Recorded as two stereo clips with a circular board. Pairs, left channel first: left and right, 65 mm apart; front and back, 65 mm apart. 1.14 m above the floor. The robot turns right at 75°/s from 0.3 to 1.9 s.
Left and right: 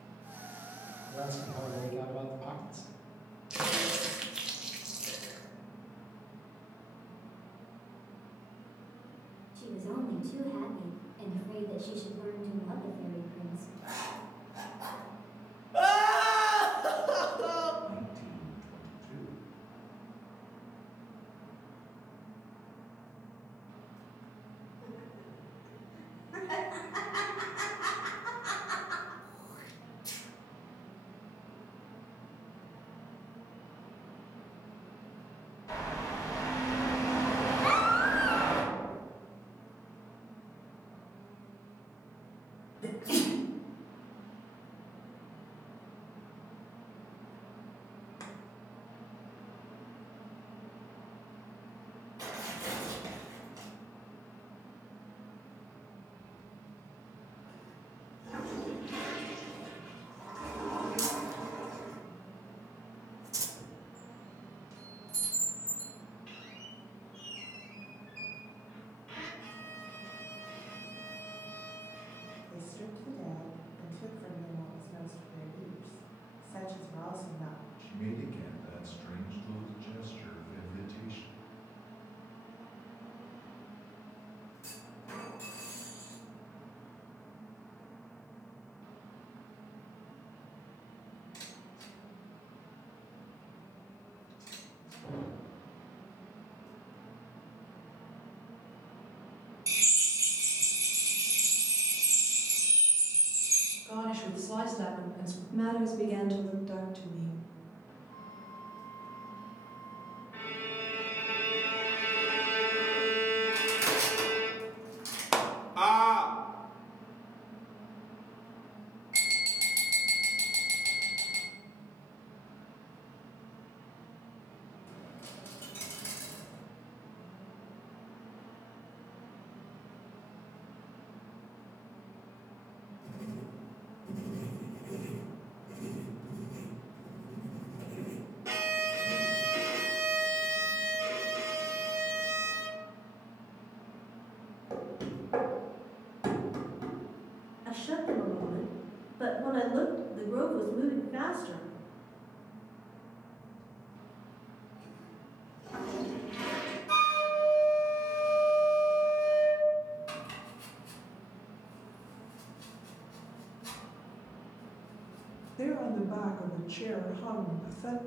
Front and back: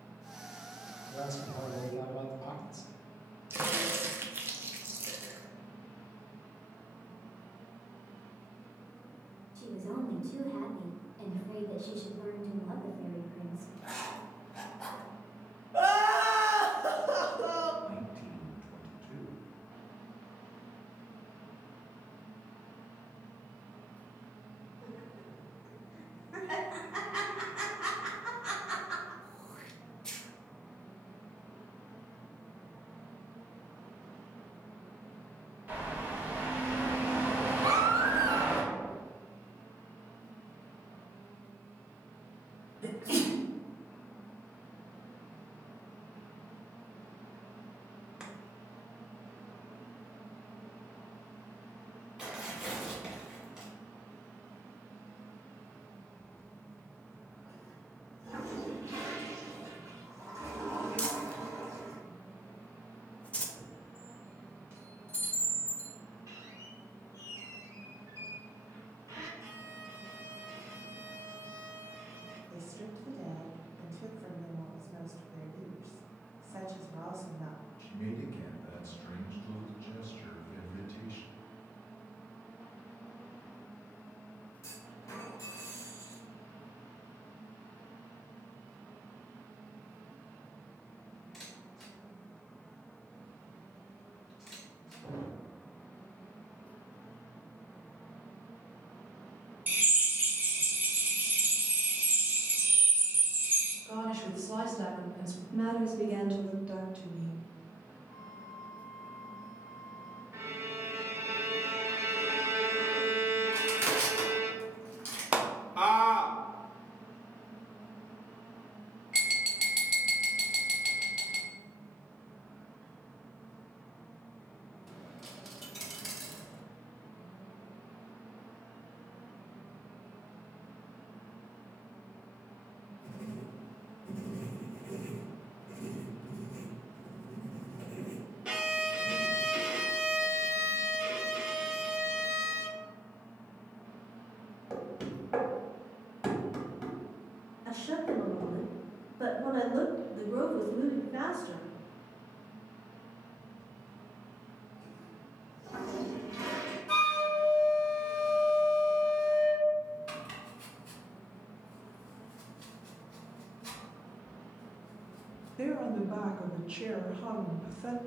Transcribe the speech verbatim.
Last part we got about the pockets. She was only too happy and afraid that she should learn to love the fairy prince. nineteen twenty-two. They stripped the dead and took from them what was most of their use, such as balsam nut. She made again that strange little gesture of invitation. Garnish with sliced lemon, as matters began to look dark to me. Ah! I shut them a moment, but when I looked, the grove was moving faster. There on the back of the chair hung a pathetic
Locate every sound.
1.1 s a man speaking: 45° right, 0.7 m; by 2.9 s 15° left, 0.7 m
3.5 s a crack: 160° right, 0.5 m
9.6 s a woman speaking: 150° right, 1.9 m
13.8 s writing: 80° right, 0.8 m
15.7 s crying: 175° left, 0.6 m
17.8 s a man speaking: 110° right, 1.0 m
24.8 s laughter: 105° left, 1.6 m
29.2 s throat clearing: 80° left, 0.6 m
35.7 s a bird: 120° left, 1.0 m
37.6 s a baby crying: 170° left, 0.5 m
42.8 s a sneeze: 130° left, 1.4 m
48.2 s chopping: 100° left, 0.7 m
52.2 s tearing paper: 110° right, 1.8 m
56.2 s a toilet flushing: 170° right, 1.6 m
61.0 s crumpling: 65° right, 0.5 m
63.6 s a chime: 130° right, 1.8 m
66.3 s a squeak: 170° left, 1.3 m
69.4 s a violin: 135° left, 1.6 m
72.5 s a woman speaking: 145° left, 1.0 m
77.8 s a man speaking: 55° left, 1.4 m
84.6 s a clunk: 45° left, 1.2 m
91.3 s a camera shutter: 90° left, 2.0 m
95.0 s a thud: 155° left, 1.4 m
99.7 s a drill: 120° right, 0.7 m
103.8 s a woman speaking: 160° right, 1.8 m
105.5 s a woman speaking: 170° left, 0.6 m
108.1 s a flute: 110° left, 1.3 m
110.3 s a violin: 145° left, 0.5 m
113.5 s crushing: 130° right, 2.0 m
115.3 s a scream: 175° right, 0.5 m
119.1 s tapping: 100° right, 1.1 m
124.9 s a dropped coin: 85° left, 0.7 m
133.0 s writing: 125° right, 1.7 m
138.4 s a violin: 105° right, 0.5 m
144.7 s knocking: 95° right, 1.0 m
147.7 s a woman speaking: 155° right, 1.3 m
153.4 s a toilet flushing: 170° left, 1.0 m
156.9 s a flute: 80° left, 1.9 m
160.1 s chopping: 75° left, 1.8 m
165.6 s a woman speaking: 110° left, 0.7 m